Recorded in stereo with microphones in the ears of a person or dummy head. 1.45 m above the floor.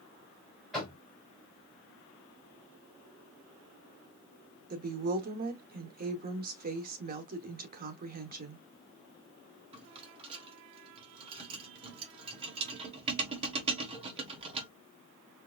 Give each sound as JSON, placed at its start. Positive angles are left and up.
{"t": 0.7, "sound": "knocking", "side_deg": 0, "distance_m": 3.5}
{"t": 4.7, "sound": "a woman speaking", "side_deg": -45, "distance_m": 1.0}
{"t": 9.7, "sound": "a rattle", "side_deg": -30, "distance_m": 1.4}